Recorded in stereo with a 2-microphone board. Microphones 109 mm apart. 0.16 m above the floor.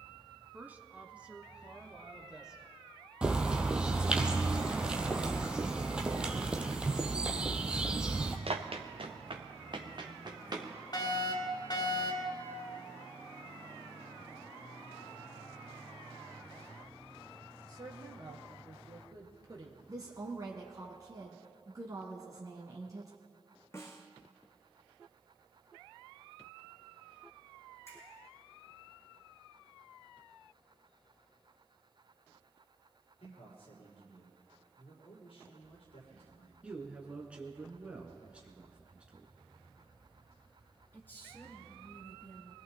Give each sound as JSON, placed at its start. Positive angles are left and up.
{"t": 0.5, "sound": "a woman speaking", "side_deg": -15, "distance_m": 1.0}
{"t": 3.2, "sound": "a bird", "side_deg": -10, "distance_m": 1.5}
{"t": 8.5, "sound": "running footsteps", "side_deg": -60, "distance_m": 1.7}
{"t": 10.9, "sound": "a fire alarm", "side_deg": 40, "distance_m": 3.0}
{"t": 17.7, "sound": "a woman speaking", "side_deg": -40, "distance_m": 3.0}
{"t": 19.9, "sound": "a woman speaking", "side_deg": -35, "distance_m": 1.6}
{"t": 23.7, "sound": "a snare drum", "side_deg": 25, "distance_m": 1.6}
{"t": 27.9, "sound": "a finger snap", "side_deg": 25, "distance_m": 6.5}
{"t": 33.2, "sound": "a man speaking", "side_deg": 65, "distance_m": 6.5}
{"t": 36.6, "sound": "a man speaking", "side_deg": -10, "distance_m": 1.7}
{"t": 40.9, "sound": "a woman speaking", "side_deg": 20, "distance_m": 2.5}